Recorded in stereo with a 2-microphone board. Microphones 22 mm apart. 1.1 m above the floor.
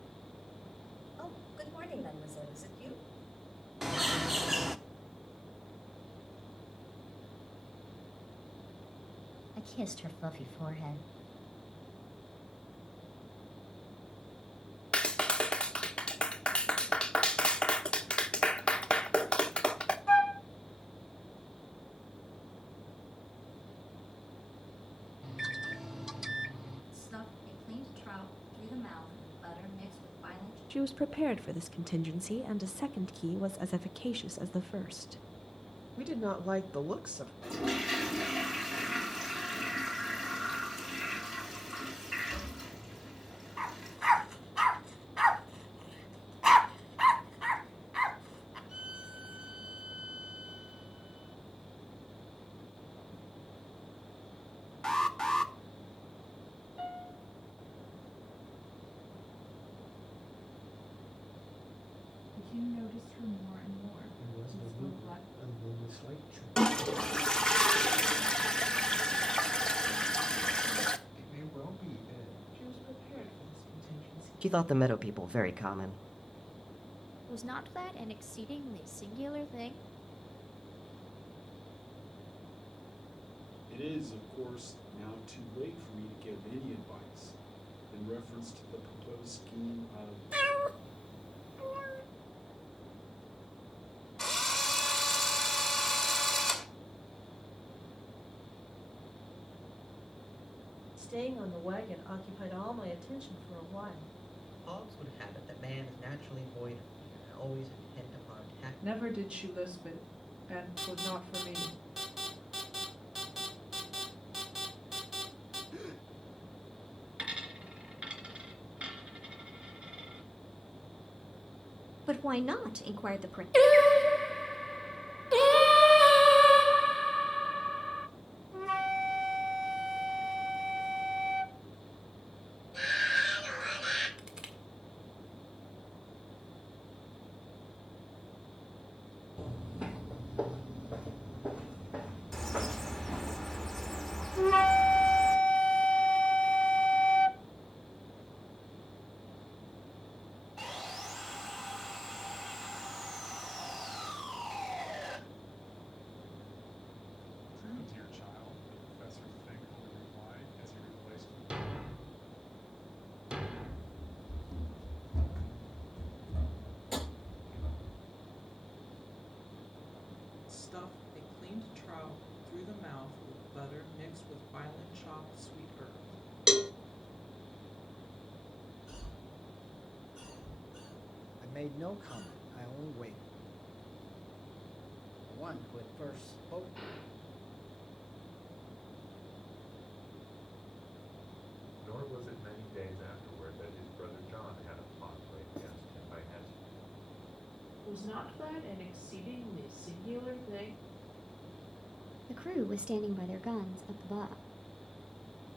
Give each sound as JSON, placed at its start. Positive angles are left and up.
{"t": 1.2, "sound": "a woman speaking", "side_deg": 5, "distance_m": 4.0}
{"t": 3.8, "sound": "a bird", "side_deg": -15, "distance_m": 0.8}
{"t": 9.6, "sound": "a woman speaking", "side_deg": 40, "distance_m": 1.6}
{"t": 14.9, "sound": "a clap", "side_deg": 50, "distance_m": 1.0}
{"t": 20.1, "sound": "a flute", "side_deg": 50, "distance_m": 1.1}
{"t": 25.2, "sound": "a microwave", "side_deg": -25, "distance_m": 0.6}
{"t": 26.9, "sound": "a woman speaking", "side_deg": -25, "distance_m": 9.5}
{"t": 30.7, "sound": "a woman speaking", "side_deg": -20, "distance_m": 0.5}
{"t": 36.0, "sound": "a woman speaking", "side_deg": -60, "distance_m": 1.2}
{"t": 37.4, "sound": "a toilet flushing", "side_deg": -25, "distance_m": 4.5}
{"t": 43.6, "sound": "a dog barking", "side_deg": -30, "distance_m": 2.0}
{"t": 48.7, "sound": "a violin", "side_deg": -40, "distance_m": 0.9}
{"t": 54.8, "sound": "an alarm", "side_deg": 30, "distance_m": 1.0}
{"t": 56.8, "sound": "a piano", "side_deg": -65, "distance_m": 2.5}
{"t": 62.4, "sound": "a woman speaking", "side_deg": -35, "distance_m": 8.0}
{"t": 64.2, "sound": "a man speaking", "side_deg": -70, "distance_m": 3.5}
{"t": 66.6, "sound": "a toilet flushing", "side_deg": 35, "distance_m": 0.8}
{"t": 71.2, "sound": "a man speaking", "side_deg": -5, "distance_m": 6.5}
{"t": 72.5, "sound": "a woman speaking", "side_deg": -55, "distance_m": 4.0}
{"t": 74.4, "sound": "a man speaking", "side_deg": -50, "distance_m": 0.7}
{"t": 77.3, "sound": "a woman speaking", "side_deg": 20, "distance_m": 1.0}
{"t": 83.7, "sound": "a man speaking", "side_deg": -25, "distance_m": 3.0}
{"t": 90.3, "sound": "a cat meowing", "side_deg": -70, "distance_m": 1.7}
{"t": 94.2, "sound": "a drill", "side_deg": 10, "distance_m": 2.5}
{"t": 101.0, "sound": "a woman speaking", "side_deg": -45, "distance_m": 3.5}
{"t": 104.7, "sound": "a man speaking", "side_deg": 0, "distance_m": 4.5}
{"t": 108.8, "sound": "a woman speaking", "side_deg": -70, "distance_m": 2.5}
{"t": 110.8, "sound": "an alarm", "side_deg": -20, "distance_m": 5.0}
{"t": 115.7, "sound": "a gasp", "side_deg": -40, "distance_m": 1.9}
{"t": 117.2, "sound": "a dropped coin", "side_deg": -65, "distance_m": 3.0}
{"t": 122.1, "sound": "a woman speaking", "side_deg": -55, "distance_m": 1.3}
{"t": 123.5, "sound": "singing", "side_deg": 15, "distance_m": 0.7}
{"t": 128.5, "sound": "a flute", "side_deg": -30, "distance_m": 0.7}
{"t": 132.7, "sound": "a shout", "side_deg": 5, "distance_m": 8.0}
{"t": 134.2, "sound": "crushing", "side_deg": -45, "distance_m": 1.8}
{"t": 139.4, "sound": "footsteps", "side_deg": -50, "distance_m": 1.6}
{"t": 142.3, "sound": "a bird", "side_deg": 15, "distance_m": 2.0}
{"t": 144.4, "sound": "a flute", "side_deg": 45, "distance_m": 0.5}
{"t": 150.6, "sound": "sawing", "side_deg": -15, "distance_m": 3.0}
{"t": 157.6, "sound": "a man speaking", "side_deg": 0, "distance_m": 7.0}
{"t": 161.5, "sound": "a thud", "side_deg": -50, "distance_m": 1.2}
{"t": 163.7, "sound": "running footsteps", "side_deg": -20, "distance_m": 2.0}
{"t": 166.9, "sound": "tapping", "side_deg": -5, "distance_m": 8.0}
{"t": 170.5, "sound": "a woman speaking", "side_deg": 15, "distance_m": 3.5}
{"t": 176.5, "sound": "a cowbell", "side_deg": -30, "distance_m": 1.0}
{"t": 178.9, "sound": "a cough", "side_deg": -35, "distance_m": 7.0}
{"t": 181.4, "sound": "a man speaking", "side_deg": -35, "distance_m": 0.9}
{"t": 185.3, "sound": "a man speaking", "side_deg": 25, "distance_m": 1.8}
{"t": 186.8, "sound": "a gunshot", "side_deg": 10, "distance_m": 5.0}
{"t": 191.8, "sound": "a man speaking", "side_deg": -60, "distance_m": 5.0}
{"t": 195.6, "sound": "writing", "side_deg": -60, "distance_m": 2.5}
{"t": 197.8, "sound": "a woman speaking", "side_deg": -75, "distance_m": 4.0}
{"t": 202.3, "sound": "a woman speaking", "side_deg": -60, "distance_m": 1.2}